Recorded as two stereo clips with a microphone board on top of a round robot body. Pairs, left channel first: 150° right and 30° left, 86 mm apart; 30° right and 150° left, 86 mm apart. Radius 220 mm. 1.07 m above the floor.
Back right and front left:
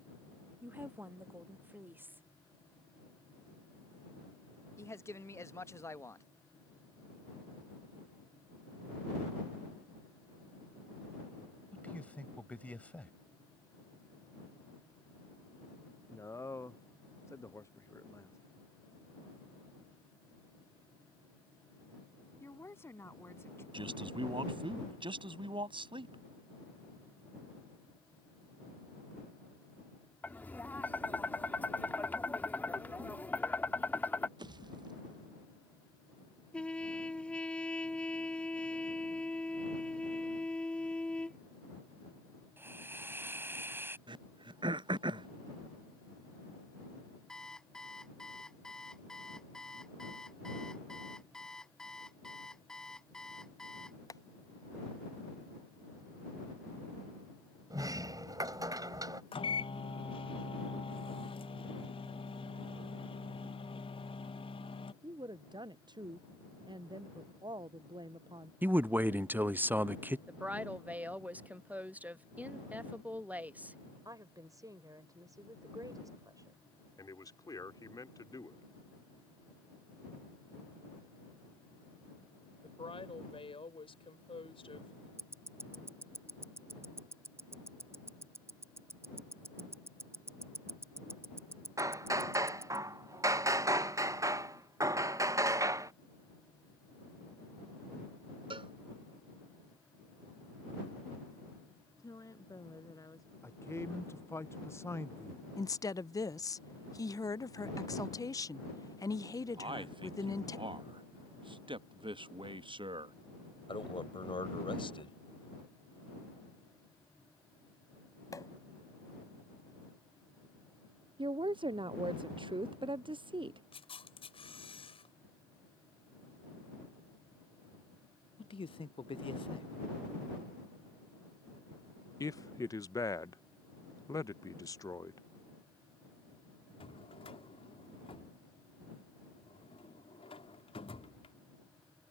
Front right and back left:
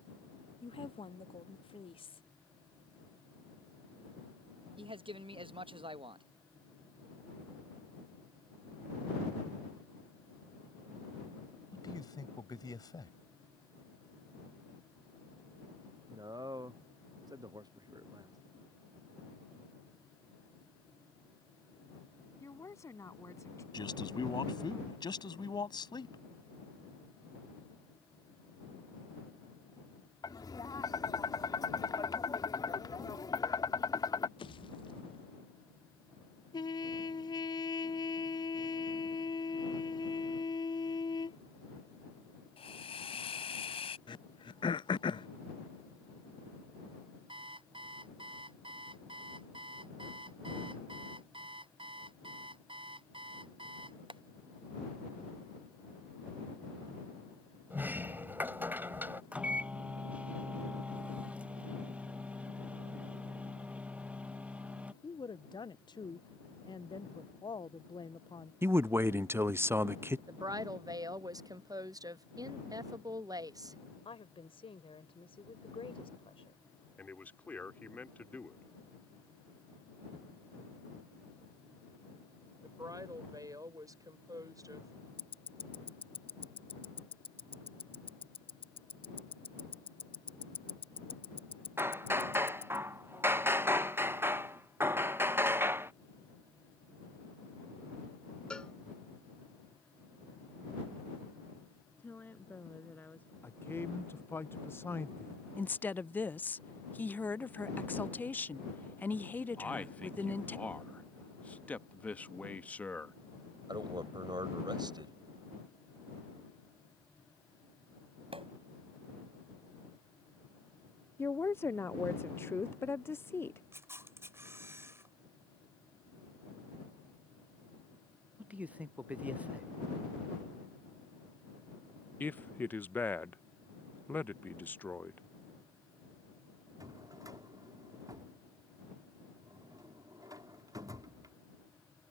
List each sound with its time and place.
0.6 s a woman speaking: 35° right
4.8 s a man speaking: 155° left
11.7 s a man speaking: 75° right
16.1 s a man speaking: 165° left
22.4 s a woman speaking: 85° right
23.7 s a man speaking: 10° left
30.2 s tapping: 80° right
34.4 s a pop: 5° right
36.5 s a trumpet: 70° right
42.6 s a hiss: 35° right
44.1 s throat clearing: straight ahead
47.3 s an alarm clock: 130° left
54.1 s tapping: 165° left
57.7 s a sliding door: 80° left
59.3 s a microwave: 135° right
65.0 s a woman speaking: straight ahead
68.6 s a man speaking: 95° left
70.3 s a woman speaking: 105° left
74.0 s a woman speaking: 20° right
77.0 s a man speaking: 100° right
82.6 s a woman speaking: 160° right
85.2 s ticking: 30° right
91.8 s hammering: 85° left
98.5 s a cowbell: 50° left
102.0 s a woman speaking: 100° right
103.4 s a man speaking: 90° right
105.6 s a woman speaking: 100° right
109.6 s a man speaking: 45° left
113.7 s a man speaking: 170° right
118.3 s a pop: 160° left
121.2 s a woman speaking: 30° left
123.7 s a camera shutter: 145° right
128.4 s a man speaking: 135° right
132.2 s a man speaking: 100° right
136.8 s a drawer: 160° right